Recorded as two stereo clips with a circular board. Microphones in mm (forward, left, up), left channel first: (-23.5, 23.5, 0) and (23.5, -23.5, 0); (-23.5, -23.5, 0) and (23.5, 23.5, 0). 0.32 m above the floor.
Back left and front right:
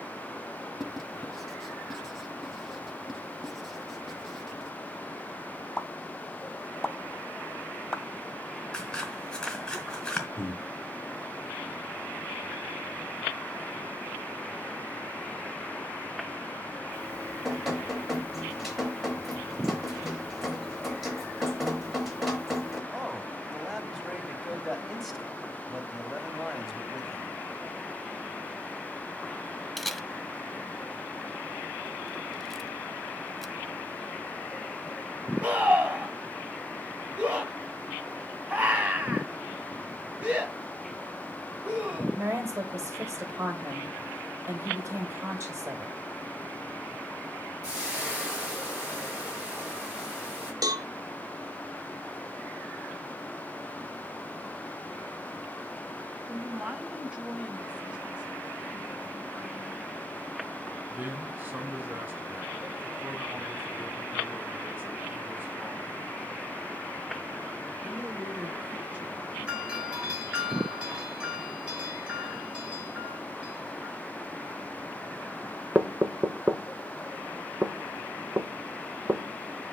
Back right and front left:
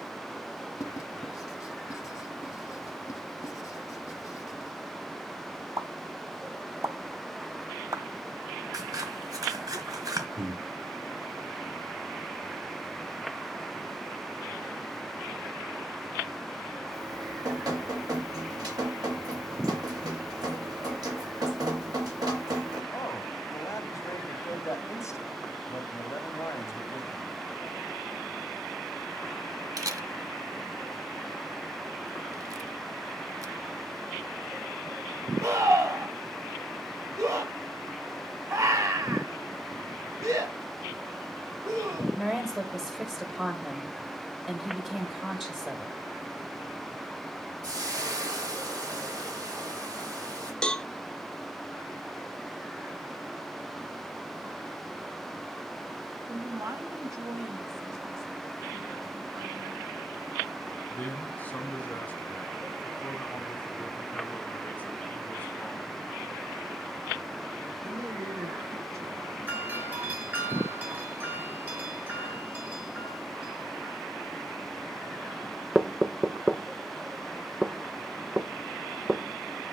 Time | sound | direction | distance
0.8 | writing | 135° right | 1.0 m
5.8 | a pop | 60° left | 0.9 m
8.7 | scissors | 55° left | 3 m
10.4 | breathing | 75° left | 1.9 m
16.9 | dripping | 40° left | 4.5 m
22.9 | a man speaking | 140° right | 2 m
29.8 | a camera shutter | 45° left | 0.9 m
35.4 | a scream | 20° left | 2.5 m
42.1 | a woman speaking | 30° right | 1.5 m
47.6 | frying | 20° left | 4.5 m
50.6 | a cowbell | 60° right | 0.6 m
56.3 | a woman speaking | 20° left | 1.7 m
60.9 | a man speaking | 95° right | 1.7 m
67.8 | a woman speaking | 15° left | 3.5 m
69.5 | a doorbell | 15° left | 2 m
75.8 | knocking | 30° right | 0.6 m